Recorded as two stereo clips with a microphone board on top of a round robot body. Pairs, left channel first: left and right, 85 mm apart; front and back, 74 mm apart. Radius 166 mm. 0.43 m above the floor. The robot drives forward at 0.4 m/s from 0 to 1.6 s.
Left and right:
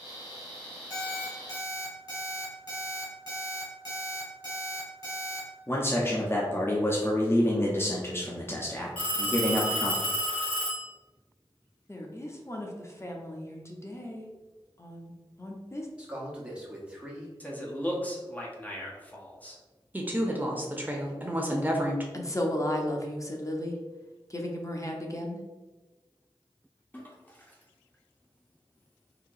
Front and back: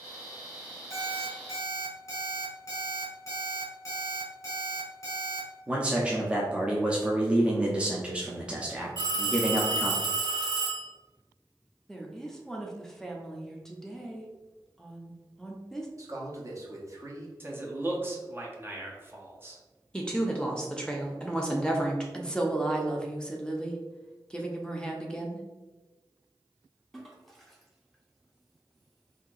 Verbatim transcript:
One section of that party was for relieving the dissenters from the Test Act and giving up the conflict. There is one of the family here today on, on business. Called this with three. Says it looks like Niagara Falls. He too had lost the trail and was endeavoring to. And so will I love you, said Lily, giving him her hand again.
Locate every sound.
0.9 s an alarm clock: 40° left, 1.6 m; by 5.5 s 50° left, 1.4 m
5.7 s a man speaking: 120° left, 0.8 m
9.0 s a phone ringing: 165° left, 1.4 m
11.9 s a woman speaking: 80° left, 0.8 m
16.0 s a man speaking: 165° right, 1.3 m
17.4 s a man speaking: 150° left, 1.1 m
19.9 s a woman speaking: 60° right, 0.8 m
22.1 s a woman speaking: 70° left, 0.8 m
26.9 s a toilet flushing: 80° left, 1.1 m